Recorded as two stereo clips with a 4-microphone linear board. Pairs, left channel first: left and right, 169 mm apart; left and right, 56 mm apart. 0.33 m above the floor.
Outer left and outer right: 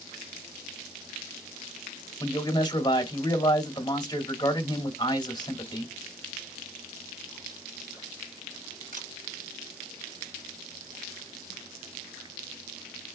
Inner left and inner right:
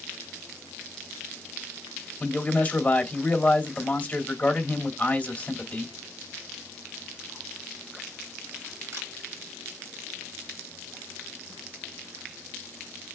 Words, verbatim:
When Gilgamesh revived, he realized that the monsters regarded him with eyes of sympathy.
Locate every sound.
2.2 s a man speaking: 25° left (ahead or behind), 1.6 m
8.9 s a camera shutter: 55° right (ahead or behind), 2.5 m